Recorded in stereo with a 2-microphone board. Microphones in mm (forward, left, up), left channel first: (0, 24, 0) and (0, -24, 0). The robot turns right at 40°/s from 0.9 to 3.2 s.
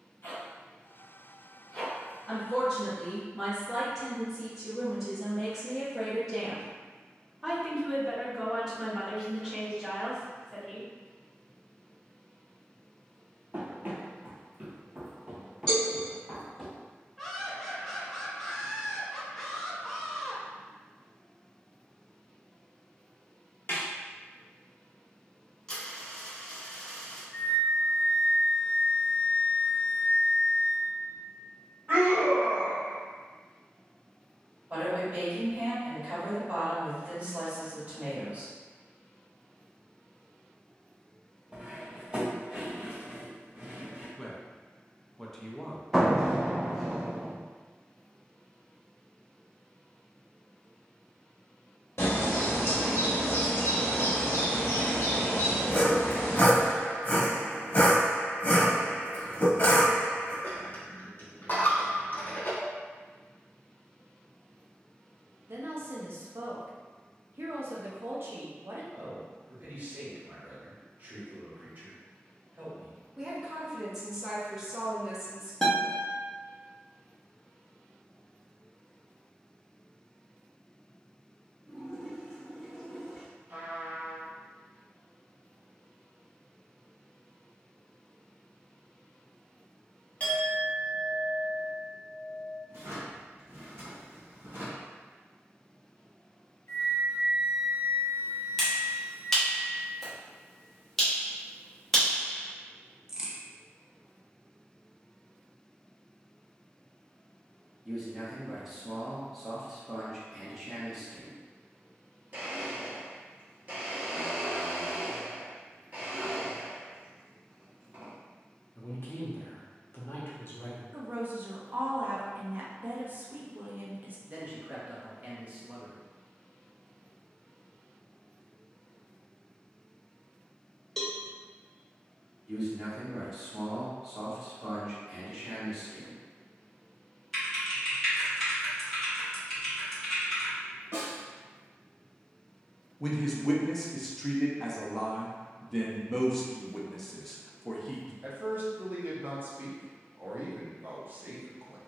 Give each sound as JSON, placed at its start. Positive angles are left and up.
{"t": 0.2, "sound": "a zipper", "side_deg": 50, "distance_m": 1.9}
{"t": 2.3, "sound": "a woman speaking", "azimuth_deg": 145, "distance_m": 1.0}
{"t": 7.4, "sound": "a woman speaking", "side_deg": -10, "distance_m": 1.7}
{"t": 13.5, "sound": "running footsteps", "side_deg": -40, "distance_m": 1.1}
{"t": 15.7, "sound": "a cowbell", "side_deg": 10, "distance_m": 1.9}
{"t": 17.2, "sound": "laughter", "side_deg": 5, "distance_m": 0.7}
{"t": 23.7, "sound": "a snare drum", "side_deg": 55, "distance_m": 0.9}
{"t": 25.7, "sound": "a dropped coin", "side_deg": 10, "distance_m": 1.7}
{"t": 27.3, "sound": "a flute", "side_deg": 30, "distance_m": 0.7}
{"t": 31.9, "sound": "a scream", "side_deg": -35, "distance_m": 1.8}
{"t": 34.7, "sound": "a woman speaking", "side_deg": -30, "distance_m": 1.8}
{"t": 41.5, "sound": "cutlery clinking", "side_deg": -25, "distance_m": 1.6}
{"t": 44.2, "sound": "a man speaking", "side_deg": 10, "distance_m": 0.5}
{"t": 45.9, "sound": "a door slam", "side_deg": -5, "distance_m": 0.6}
{"t": 52.0, "sound": "a bird", "side_deg": 70, "distance_m": 0.9}
{"t": 55.7, "sound": "sawing", "side_deg": 35, "distance_m": 1.1}
{"t": 60.4, "sound": "a dropped coin", "side_deg": 45, "distance_m": 1.0}
{"t": 62.6, "sound": "dishes clattering", "side_deg": 30, "distance_m": 1.0}
{"t": 65.5, "sound": "a woman speaking", "side_deg": -55, "distance_m": 0.7}
{"t": 68.9, "sound": "a man speaking", "side_deg": -40, "distance_m": 1.3}
{"t": 73.2, "sound": "a woman speaking", "side_deg": -10, "distance_m": 1.0}
{"t": 75.6, "sound": "a guitar", "side_deg": 10, "distance_m": 1.0}
{"t": 81.7, "sound": "a splash", "side_deg": -5, "distance_m": 1.1}
{"t": 83.5, "sound": "a trumpet", "side_deg": -55, "distance_m": 1.4}
{"t": 90.2, "sound": "a clink", "side_deg": 35, "distance_m": 1.1}
{"t": 92.7, "sound": "a drawer", "side_deg": -70, "distance_m": 1.3}
{"t": 96.7, "sound": "a flute", "side_deg": 75, "distance_m": 0.9}
{"t": 98.6, "sound": "a finger snap", "side_deg": 5, "distance_m": 1.1}
{"t": 103.1, "sound": "a crack", "side_deg": -10, "distance_m": 0.6}
{"t": 107.8, "sound": "a man speaking", "side_deg": 0, "distance_m": 0.7}
{"t": 112.3, "sound": "a blender", "side_deg": -35, "distance_m": 1.2}
{"t": 118.8, "sound": "a man speaking", "side_deg": 55, "distance_m": 0.8}
{"t": 120.9, "sound": "a woman speaking", "side_deg": -40, "distance_m": 0.6}
{"t": 124.3, "sound": "a man speaking", "side_deg": -30, "distance_m": 0.8}
{"t": 131.0, "sound": "a cowbell", "side_deg": 5, "distance_m": 0.5}
{"t": 132.5, "sound": "a man speaking", "side_deg": -10, "distance_m": 1.7}
{"t": 137.3, "sound": "typing on a keyboard", "side_deg": 5, "distance_m": 1.7}
{"t": 140.9, "sound": "a snare drum", "side_deg": -65, "distance_m": 1.3}
{"t": 143.0, "sound": "a man speaking", "side_deg": 10, "distance_m": 0.6}
{"t": 148.2, "sound": "a man speaking", "side_deg": -45, "distance_m": 0.8}